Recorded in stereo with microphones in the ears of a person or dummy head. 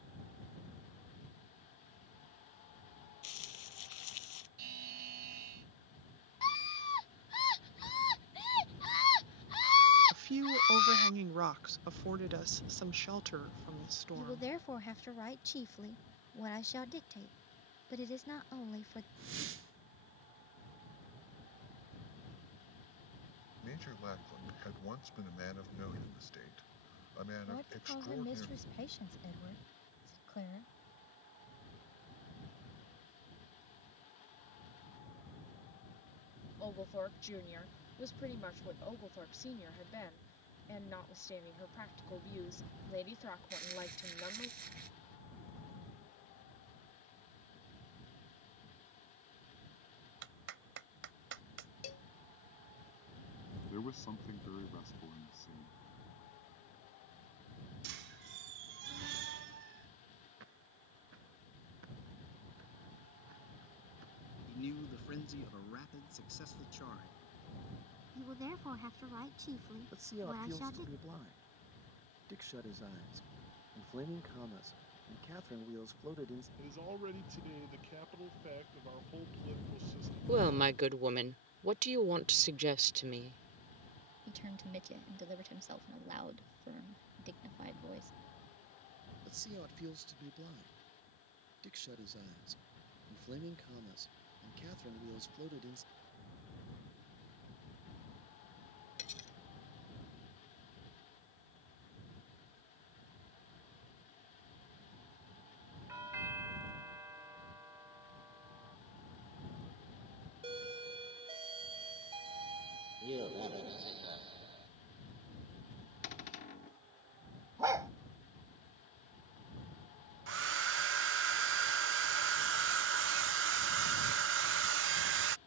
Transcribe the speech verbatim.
A few overhanging rocks afforded us some shelter from the storm. You will therefore have to write chiefly what I shall dictate, but it is not only for... Major Lackland had once been a man of note in the state, a man of extraordinary... What to call her Mistress Patience, Edward, said Clara. Oglethorpe Junior was pretty much what Oglethorpe Senior had been, and notwithstanding her practical views, Lady Throckmorton liked him none the... There was something very restful in the scene. He knew the frenzy of a rapid, successful charge. You will therefore have to write chiefly. Let's see how it feels to be blind. Dick shut his eyes, and flaming commas and Catherine wheels floated in. It is already today the capital fact of our whole political system. Well, my good woman, what do you want to suggest to me? He turned to Mitya and delivered himself in a loud, firm, dignified voice. Let's see how it feels to be blind. Dick shut his eyes, and flaming commas and Catherine wheels floated in. You never see her.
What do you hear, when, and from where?
3.2 s crumpling: 80° left
4.6 s a buzzer: 55° right (ahead or behind)
6.4 s a scream: 25° left (ahead or behind)
10.1 s a woman speaking: 70° right (ahead or behind)
14.2 s a woman speaking: 15° left (ahead or behind)
19.2 s a whoosh: 55° right (ahead or behind)
23.6 s a man speaking: 70° left (ahead or behind)
27.5 s a woman speaking: 65° left (ahead or behind)
36.6 s a woman speaking: 20° left (ahead or behind)
43.5 s crumpling: 50° right (ahead or behind)
50.2 s a clap: 65° right (ahead or behind)
51.8 s a cowbell: 40° left (ahead or behind)
53.7 s a man speaking: 35° left (ahead or behind)
57.8 s a squeak: 55° right (ahead or behind)
60.4 s footsteps: 75° right (ahead or behind); by 64.2 s 80° right
64.5 s a man speaking: 75° left (ahead or behind)
68.2 s a woman speaking: 15° right (ahead or behind)
69.9 s a man speaking: 15° right (ahead or behind)
76.6 s a man speaking: 35° right (ahead or behind)
80.3 s a woman speaking: 50° right (ahead or behind)
84.3 s a woman speaking: 40° right (ahead or behind)
89.2 s a man speaking: 50° right (ahead or behind)
99.0 s cutlery clinking: 40° left (ahead or behind)
105.9 s a doorbell: 15° right (ahead or behind)
110.4 s a doorbell: 25° right (ahead or behind)
116.0 s a cupboard door: 45° left (ahead or behind)
117.6 s a dog barking: 20° right (ahead or behind)
120.3 s a hair dryer: 60° right (ahead or behind)